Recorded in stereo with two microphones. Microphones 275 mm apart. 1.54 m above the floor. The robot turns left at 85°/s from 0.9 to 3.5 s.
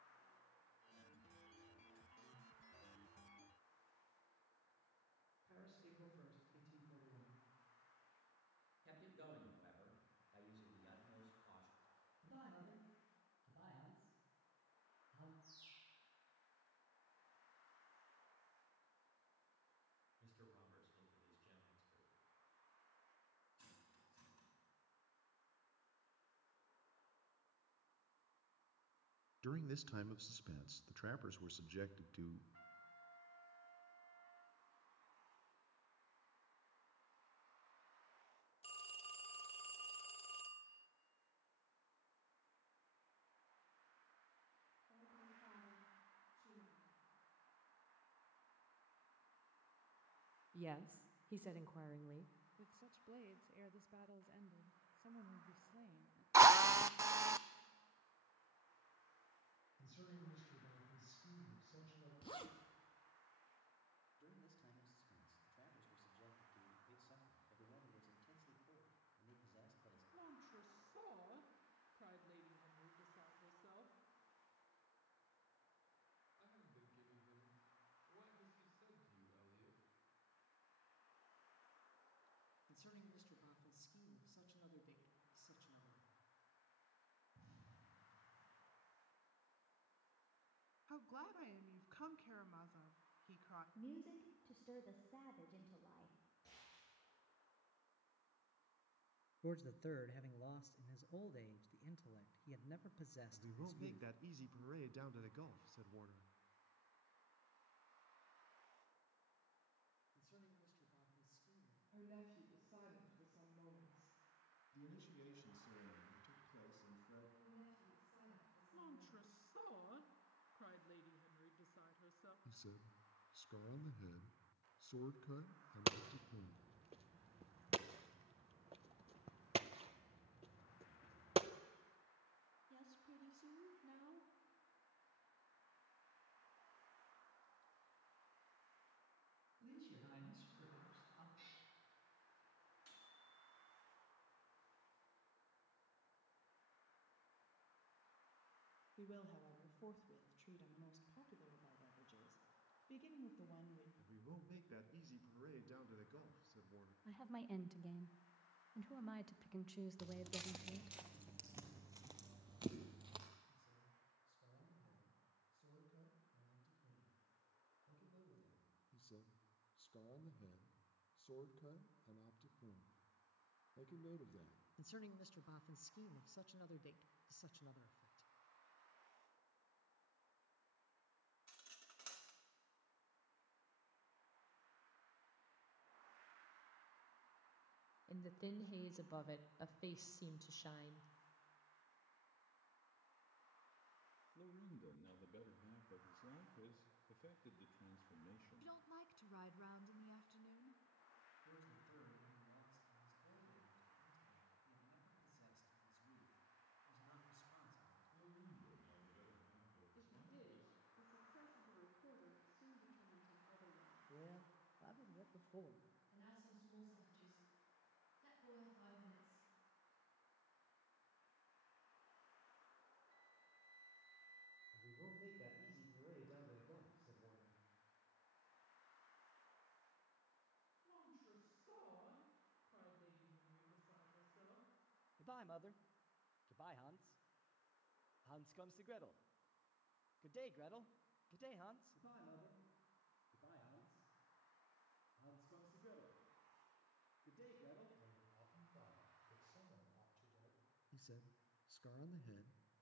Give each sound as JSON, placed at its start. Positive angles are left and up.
{"t": 5.5, "sound": "a man speaking", "side_deg": -70, "distance_m": 6.0}
{"t": 8.8, "sound": "a man speaking", "side_deg": -40, "distance_m": 7.0}
{"t": 12.2, "sound": "a man speaking", "side_deg": -55, "distance_m": 8.5}
{"t": 15.4, "sound": "a bird", "side_deg": -35, "distance_m": 8.0}
{"t": 20.2, "sound": "a man speaking", "side_deg": -70, "distance_m": 7.5}
{"t": 23.6, "sound": "cutlery clinking", "side_deg": 60, "distance_m": 7.5}
{"t": 29.4, "sound": "a man speaking", "side_deg": -70, "distance_m": 0.8}
{"t": 32.5, "sound": "a trumpet", "side_deg": 60, "distance_m": 2.5}
{"t": 38.6, "sound": "a phone ringing", "side_deg": 20, "distance_m": 0.7}
{"t": 44.9, "sound": "a woman speaking", "side_deg": -10, "distance_m": 5.0}
{"t": 50.5, "sound": "a woman speaking", "side_deg": -5, "distance_m": 1.2}
{"t": 52.6, "sound": "a woman speaking", "side_deg": -35, "distance_m": 0.9}
{"t": 56.3, "sound": "a drill", "side_deg": -10, "distance_m": 0.7}
{"t": 59.8, "sound": "a man speaking", "side_deg": 40, "distance_m": 7.5}
{"t": 62.2, "sound": "a zipper", "side_deg": 20, "distance_m": 1.6}
{"t": 64.2, "sound": "a man speaking", "side_deg": 20, "distance_m": 3.5}
{"t": 70.1, "sound": "a woman speaking", "side_deg": -40, "distance_m": 2.5}
{"t": 76.4, "sound": "a man speaking", "side_deg": -80, "distance_m": 6.0}
{"t": 82.7, "sound": "a man speaking", "side_deg": 80, "distance_m": 3.0}
{"t": 87.3, "sound": "an explosion", "side_deg": -80, "distance_m": 7.0}
{"t": 90.9, "sound": "a woman speaking", "side_deg": -75, "distance_m": 1.2}
{"t": 93.8, "sound": "a woman speaking", "side_deg": 5, "distance_m": 2.5}
{"t": 96.4, "sound": "a gunshot", "side_deg": 15, "distance_m": 8.5}
{"t": 99.4, "sound": "a man speaking", "side_deg": 40, "distance_m": 0.8}
{"t": 103.3, "sound": "a man speaking", "side_deg": -75, "distance_m": 0.7}
{"t": 110.2, "sound": "a man speaking", "side_deg": 30, "distance_m": 4.5}
{"t": 111.9, "sound": "a woman speaking", "side_deg": -30, "distance_m": 4.5}
{"t": 114.7, "sound": "a man speaking", "side_deg": 85, "distance_m": 3.0}
{"t": 117.4, "sound": "a woman speaking", "side_deg": 75, "distance_m": 5.5}
{"t": 118.7, "sound": "a woman speaking", "side_deg": 50, "distance_m": 1.3}
{"t": 122.5, "sound": "a man speaking", "side_deg": 75, "distance_m": 0.7}
{"t": 125.9, "sound": "hammering", "side_deg": -20, "distance_m": 0.6}
{"t": 132.7, "sound": "a woman speaking", "side_deg": -50, "distance_m": 3.5}
{"t": 139.6, "sound": "a man speaking", "side_deg": -80, "distance_m": 9.5}
{"t": 141.4, "sound": "a cat meowing", "side_deg": -75, "distance_m": 5.0}
{"t": 142.9, "sound": "a microwave", "side_deg": -65, "distance_m": 5.0}
{"t": 149.0, "sound": "a woman speaking", "side_deg": 25, "distance_m": 2.5}
{"t": 154.0, "sound": "a man speaking", "side_deg": -65, "distance_m": 1.8}
{"t": 157.1, "sound": "a woman speaking", "side_deg": 0, "distance_m": 1.4}
{"t": 160.0, "sound": "footsteps", "side_deg": 0, "distance_m": 2.0}
{"t": 163.5, "sound": "a man speaking", "side_deg": -85, "distance_m": 6.5}
{"t": 168.9, "sound": "a man speaking", "side_deg": 20, "distance_m": 1.3}
{"t": 174.8, "sound": "a man speaking", "side_deg": 65, "distance_m": 0.6}
{"t": 181.5, "sound": "cutlery clinking", "side_deg": -75, "distance_m": 2.5}
{"t": 188.1, "sound": "a woman speaking", "side_deg": 10, "distance_m": 1.2}
{"t": 194.3, "sound": "a man speaking", "side_deg": 35, "distance_m": 1.1}
{"t": 198.6, "sound": "a woman speaking", "side_deg": 70, "distance_m": 0.9}
{"t": 201.4, "sound": "a man speaking", "side_deg": 85, "distance_m": 3.5}
{"t": 208.1, "sound": "a man speaking", "side_deg": 25, "distance_m": 10.0}
{"t": 209.9, "sound": "a woman speaking", "side_deg": 50, "distance_m": 3.5}
{"t": 214.1, "sound": "a man speaking", "side_deg": 5, "distance_m": 1.6}
{"t": 216.1, "sound": "a woman speaking", "side_deg": 50, "distance_m": 9.5}
{"t": 223.1, "sound": "a flute", "side_deg": -70, "distance_m": 2.0}
{"t": 224.7, "sound": "a man speaking", "side_deg": -15, "distance_m": 5.0}
{"t": 230.8, "sound": "a woman speaking", "side_deg": 30, "distance_m": 6.0}
{"t": 235.2, "sound": "a man speaking", "side_deg": 5, "distance_m": 0.7}
{"t": 241.9, "sound": "a man speaking", "side_deg": 50, "distance_m": 3.0}
{"t": 248.0, "sound": "a man speaking", "side_deg": -30, "distance_m": 8.0}
{"t": 250.9, "sound": "a man speaking", "side_deg": 60, "distance_m": 0.8}